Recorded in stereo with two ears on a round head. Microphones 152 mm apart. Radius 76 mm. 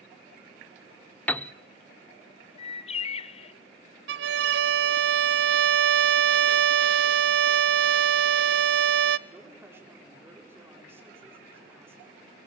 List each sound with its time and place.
1.3 s a piano: 10° left (ahead or behind), 0.5 m
2.6 s a bird: 35° left (ahead or behind), 0.8 m
4.1 s a violin: 70° right (ahead or behind), 0.7 m
9.3 s a man speaking: 15° right (ahead or behind), 5 m